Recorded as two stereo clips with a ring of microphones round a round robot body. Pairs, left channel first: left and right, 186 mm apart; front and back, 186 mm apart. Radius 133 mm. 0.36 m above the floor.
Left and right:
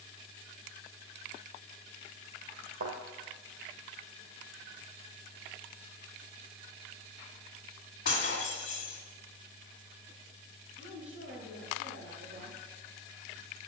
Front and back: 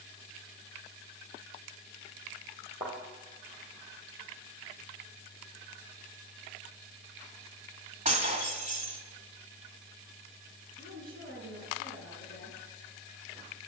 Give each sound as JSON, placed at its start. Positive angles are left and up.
{"t": 2.8, "sound": "a thud", "azimuth_deg": -95, "distance_m": 2.5}
{"t": 8.1, "sound": "breaking glass", "azimuth_deg": 135, "distance_m": 1.9}
{"t": 10.8, "sound": "a woman speaking", "azimuth_deg": -155, "distance_m": 6.0}